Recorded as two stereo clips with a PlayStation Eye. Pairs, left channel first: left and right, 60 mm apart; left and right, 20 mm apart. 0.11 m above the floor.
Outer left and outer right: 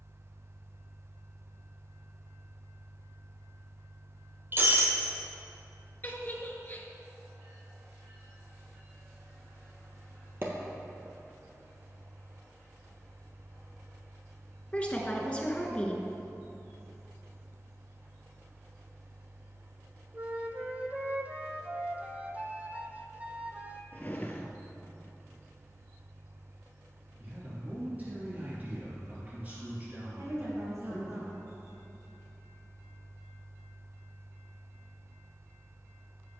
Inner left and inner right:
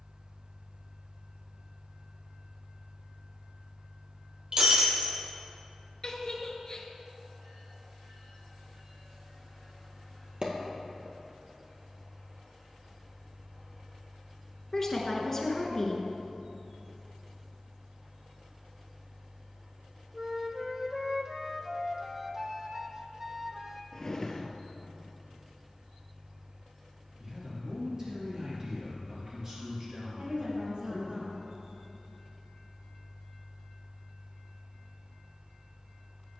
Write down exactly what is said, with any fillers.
First, I thought it was her heart beating. He had a momentary idea of knocking Scrooge down. I hear that part is not a lot.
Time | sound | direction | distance
4.5 | breaking glass | 40° right (ahead or behind) | 1.3 m
6.0 | a giggle | 30° left (ahead or behind) | 1.2 m
10.4 | a pop | 45° right (ahead or behind) | 1.5 m
14.7 | a woman speaking | 20° left (ahead or behind) | 1.2 m
20.1 | a flute | 25° right (ahead or behind) | 0.8 m
23.9 | a drawer | 25° left (ahead or behind) | 0.9 m
27.2 | a man speaking | 30° right (ahead or behind) | 3 m
30.2 | a woman speaking | 55° right (ahead or behind) | 2.5 m